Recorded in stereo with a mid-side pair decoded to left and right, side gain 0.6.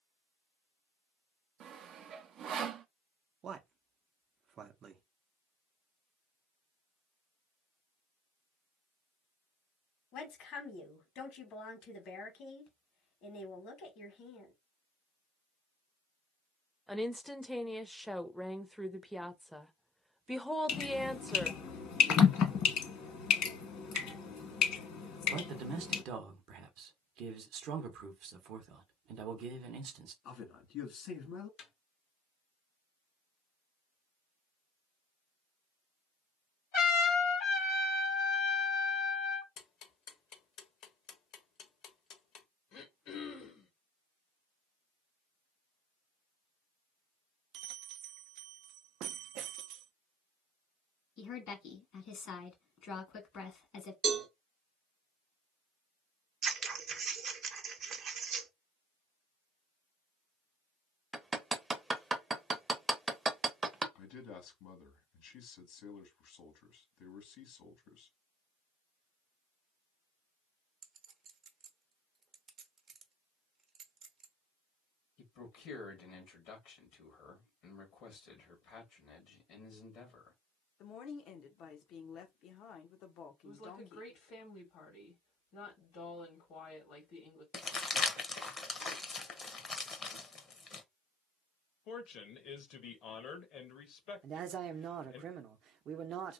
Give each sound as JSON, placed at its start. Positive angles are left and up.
{"t": 1.6, "sound": "sawing", "azimuth_deg": -55, "distance_m": 0.6}
{"t": 3.4, "sound": "a man speaking", "azimuth_deg": -45, "distance_m": 0.6}
{"t": 10.1, "sound": "a woman speaking", "azimuth_deg": 60, "distance_m": 1.5}
{"t": 16.9, "sound": "a woman speaking", "azimuth_deg": 0, "distance_m": 0.7}
{"t": 20.7, "sound": "dripping", "azimuth_deg": 55, "distance_m": 1.5}
{"t": 25.3, "sound": "a man speaking", "azimuth_deg": -60, "distance_m": 1.0}
{"t": 30.2, "sound": "a man speaking", "azimuth_deg": 60, "distance_m": 1.8}
{"t": 31.6, "sound": "a snare drum", "azimuth_deg": 55, "distance_m": 0.9}
{"t": 36.7, "sound": "a trumpet", "azimuth_deg": 65, "distance_m": 1.5}
{"t": 39.6, "sound": "ticking", "azimuth_deg": 55, "distance_m": 1.1}
{"t": 42.7, "sound": "throat clearing", "azimuth_deg": 60, "distance_m": 1.6}
{"t": 47.5, "sound": "a bell", "azimuth_deg": -60, "distance_m": 0.5}
{"t": 51.2, "sound": "a woman speaking", "azimuth_deg": 55, "distance_m": 1.5}
{"t": 54.0, "sound": "a cowbell", "azimuth_deg": -45, "distance_m": 1.1}
{"t": 56.4, "sound": "scissors", "azimuth_deg": -45, "distance_m": 0.7}
{"t": 61.1, "sound": "hammering", "azimuth_deg": -20, "distance_m": 0.8}
{"t": 64.0, "sound": "a man speaking", "azimuth_deg": 65, "distance_m": 1.7}
{"t": 70.8, "sound": "a clink", "azimuth_deg": -45, "distance_m": 0.9}
{"t": 75.2, "sound": "a man speaking", "azimuth_deg": 60, "distance_m": 1.4}
{"t": 80.8, "sound": "a woman speaking", "azimuth_deg": 60, "distance_m": 0.9}
{"t": 83.4, "sound": "a woman speaking", "azimuth_deg": 65, "distance_m": 1.5}
{"t": 87.5, "sound": "crumpling", "azimuth_deg": 30, "distance_m": 0.9}
{"t": 91.9, "sound": "a man speaking", "azimuth_deg": 55, "distance_m": 1.1}
{"t": 94.2, "sound": "a man speaking", "azimuth_deg": -50, "distance_m": 0.8}